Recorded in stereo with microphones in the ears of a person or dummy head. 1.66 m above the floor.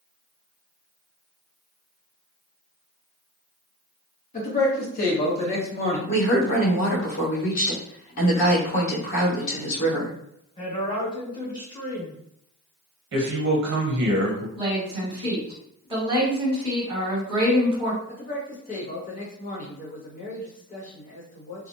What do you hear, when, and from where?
4.3 s a man speaking: 50° left (ahead or behind), 1.1 m
6.1 s a woman speaking: 50° left (ahead or behind), 1.2 m
10.6 s a woman speaking: 15° left (ahead or behind), 1.3 m
13.1 s a man speaking: 55° right (ahead or behind), 0.6 m
14.6 s a woman speaking: 30° right (ahead or behind), 1.1 m
18.1 s a man speaking: 35° left (ahead or behind), 0.9 m